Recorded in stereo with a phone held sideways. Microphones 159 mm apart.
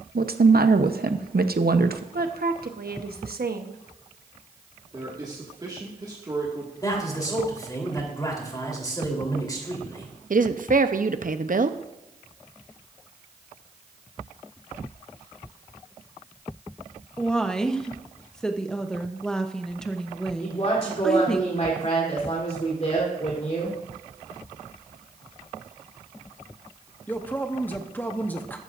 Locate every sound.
0.1 s a woman speaking: 75° right (ahead or behind), 0.8 m
2.1 s a woman speaking: 80° right, 1.0 m
4.9 s a man speaking: 25° right (ahead or behind), 1.9 m
6.8 s a man speaking: 25° left (ahead or behind), 3.5 m
10.3 s a woman speaking: 60° right (ahead or behind), 0.7 m
17.2 s a woman speaking: 5° left (ahead or behind), 0.9 m
20.4 s a woman speaking: 45° left (ahead or behind), 3.5 m
27.1 s a man speaking: 10° left (ahead or behind), 0.9 m